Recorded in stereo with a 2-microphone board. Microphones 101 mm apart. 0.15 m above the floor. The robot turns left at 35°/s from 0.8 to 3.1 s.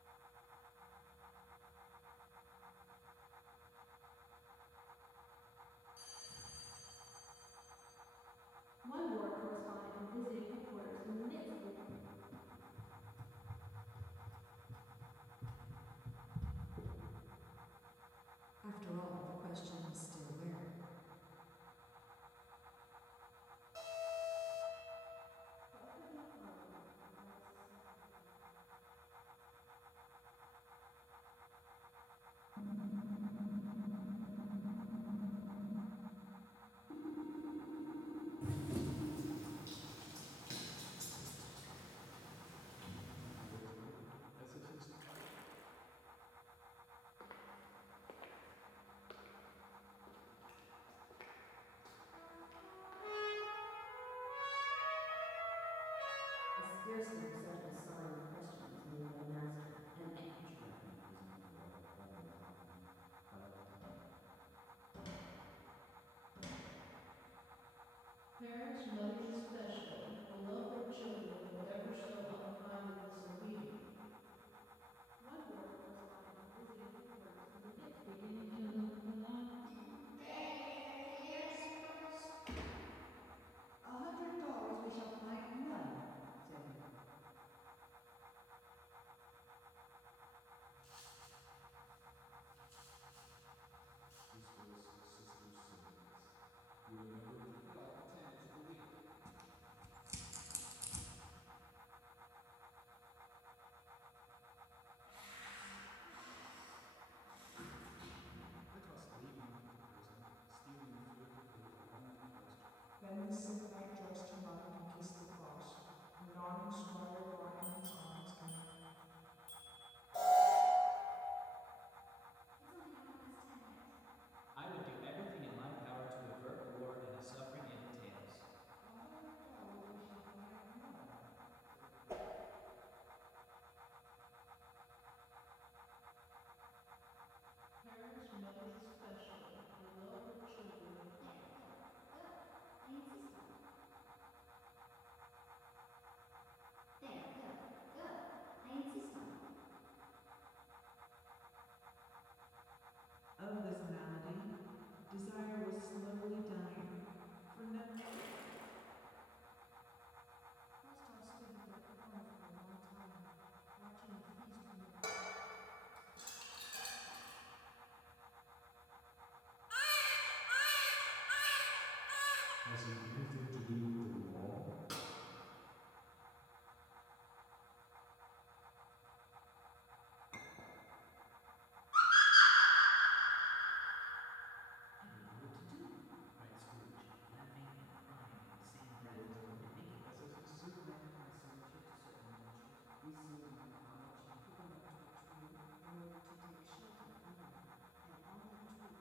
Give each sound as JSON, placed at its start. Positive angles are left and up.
{"t": 6.0, "sound": "a bell", "side_deg": -15, "distance_m": 1.1}
{"t": 8.8, "sound": "a woman speaking", "side_deg": -15, "distance_m": 1.4}
{"t": 11.9, "sound": "a cupboard door", "side_deg": -50, "distance_m": 0.9}
{"t": 18.6, "sound": "a woman speaking", "side_deg": 0, "distance_m": 1.2}
{"t": 23.8, "sound": "an alarm", "side_deg": -35, "distance_m": 1.0}
{"t": 25.7, "sound": "a woman speaking", "side_deg": 45, "distance_m": 1.9}
{"t": 32.6, "sound": "typing on a keyboard", "side_deg": 65, "distance_m": 0.8}
{"t": 38.4, "sound": "running footsteps", "side_deg": -20, "distance_m": 0.7}
{"t": 43.4, "sound": "a man speaking", "side_deg": 0, "distance_m": 1.4}
{"t": 45.0, "sound": "a splash", "side_deg": -30, "distance_m": 0.5}
{"t": 47.2, "sound": "footsteps", "side_deg": 35, "distance_m": 1.0}
{"t": 52.1, "sound": "a trumpet", "side_deg": 60, "distance_m": 1.4}
{"t": 56.6, "sound": "a woman speaking", "side_deg": -20, "distance_m": 2.5}
{"t": 60.3, "sound": "a man speaking", "side_deg": -20, "distance_m": 1.3}
{"t": 63.8, "sound": "a cupboard door", "side_deg": 55, "distance_m": 1.5}
{"t": 68.4, "sound": "a woman speaking", "side_deg": -25, "distance_m": 1.8}
{"t": 75.2, "sound": "a woman speaking", "side_deg": -15, "distance_m": 1.8}
{"t": 77.8, "sound": "singing", "side_deg": -30, "distance_m": 0.9}
{"t": 79.6, "sound": "singing", "side_deg": 5, "distance_m": 1.6}
{"t": 82.5, "sound": "a gunshot", "side_deg": 5, "distance_m": 1.6}
{"t": 83.8, "sound": "a woman speaking", "side_deg": 30, "distance_m": 1.8}
{"t": 90.7, "sound": "footsteps", "side_deg": 5, "distance_m": 2.0}
{"t": 94.3, "sound": "a man speaking", "side_deg": -25, "distance_m": 1.1}
{"t": 97.7, "sound": "a man speaking", "side_deg": -30, "distance_m": 1.4}
{"t": 99.2, "sound": "tearing paper", "side_deg": -30, "distance_m": 0.7}
{"t": 105.0, "sound": "a cupboard door", "side_deg": -55, "distance_m": 2.0}
{"t": 108.7, "sound": "a man speaking", "side_deg": 5, "distance_m": 1.3}
{"t": 113.0, "sound": "a woman speaking", "side_deg": 5, "distance_m": 1.5}
{"t": 117.6, "sound": "a bell", "side_deg": 75, "distance_m": 2.0}
{"t": 120.1, "sound": "an alarm", "side_deg": 40, "distance_m": 2.5}
{"t": 122.6, "sound": "a woman speaking", "side_deg": 45, "distance_m": 1.8}
{"t": 124.5, "sound": "a man speaking", "side_deg": 5, "distance_m": 1.2}
{"t": 128.8, "sound": "a woman speaking", "side_deg": 50, "distance_m": 1.8}
{"t": 132.1, "sound": "a whoosh", "side_deg": -25, "distance_m": 1.0}
{"t": 137.8, "sound": "a woman speaking", "side_deg": 0, "distance_m": 1.6}
{"t": 141.2, "sound": "a woman speaking", "side_deg": 40, "distance_m": 1.3}
{"t": 147.0, "sound": "a woman speaking", "side_deg": -5, "distance_m": 1.4}
{"t": 153.4, "sound": "a woman speaking", "side_deg": 5, "distance_m": 1.3}
{"t": 157.9, "sound": "a splash", "side_deg": 55, "distance_m": 0.9}
{"t": 160.8, "sound": "a woman speaking", "side_deg": 0, "distance_m": 1.1}
{"t": 165.0, "sound": "dishes clattering", "side_deg": -60, "distance_m": 1.5}
{"t": 169.7, "sound": "a baby crying", "side_deg": 10, "distance_m": 0.7}
{"t": 172.7, "sound": "a man speaking", "side_deg": 30, "distance_m": 1.5}
{"t": 174.9, "sound": "a snare drum", "side_deg": 0, "distance_m": 1.1}
{"t": 180.3, "sound": "a clink", "side_deg": 15, "distance_m": 0.7}
{"t": 181.9, "sound": "a scream", "side_deg": 45, "distance_m": 1.6}
{"t": 185.0, "sound": "a man speaking", "side_deg": 0, "distance_m": 2.0}
{"t": 189.0, "sound": "a man speaking", "side_deg": 40, "distance_m": 1.6}
{"t": 190.8, "sound": "a man speaking", "side_deg": -35, "distance_m": 1.3}
{"t": 194.5, "sound": "a woman speaking", "side_deg": -10, "distance_m": 1.2}